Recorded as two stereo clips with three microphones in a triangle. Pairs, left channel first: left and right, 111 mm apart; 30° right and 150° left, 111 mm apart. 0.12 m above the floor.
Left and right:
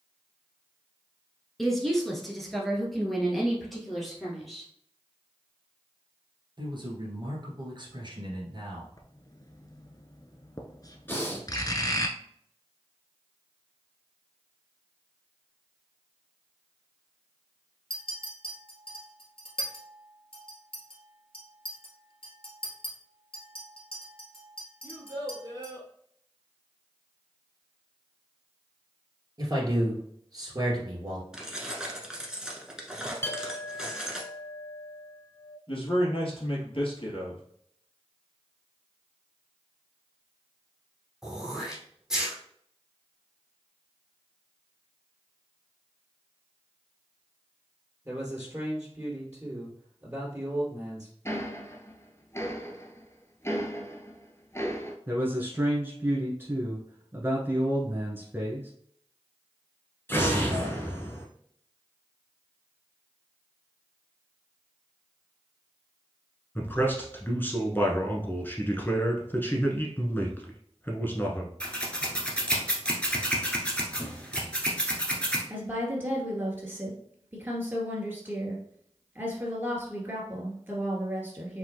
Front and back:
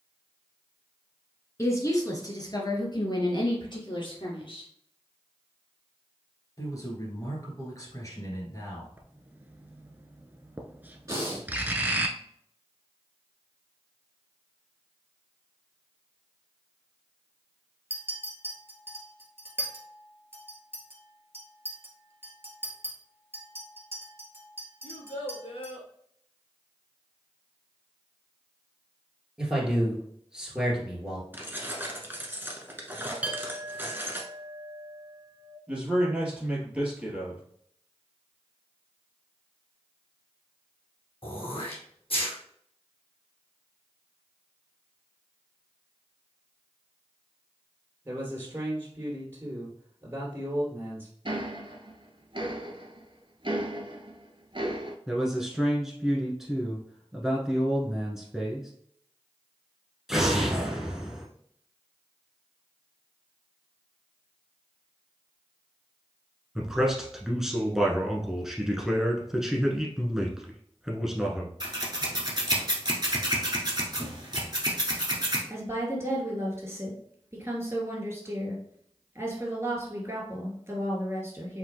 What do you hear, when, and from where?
1.6 s a woman speaking: 5° left, 1.2 m; by 4.7 s straight ahead, 2.5 m
6.6 s a man speaking: 75° right, 1.8 m
9.0 s writing: 90° left, 0.7 m
11.1 s breathing: 140° left, 1.9 m
17.9 s a clink: 85° left, 1.7 m
24.8 s a child speaking: 40° right, 2 m
29.4 s a man speaking: 130° right, 2 m
31.3 s keys jangling: 165° right, 1.1 m
33.2 s a clink: 100° left, 0.7 m
35.7 s a man speaking: 75° left, 2.5 m
41.2 s throat clearing: 5° right, 2 m
48.0 s a man speaking: 145° right, 2 m
51.2 s ticking: 145° left, 0.7 m
55.1 s a man speaking: 130° right, 1.1 m
60.1 s an explosion: 70° left, 1.1 m
66.5 s a man speaking: 70° left, 1.1 m
71.6 s scissors: 165° left, 1.4 m
75.5 s a woman speaking: 155° right, 2.0 m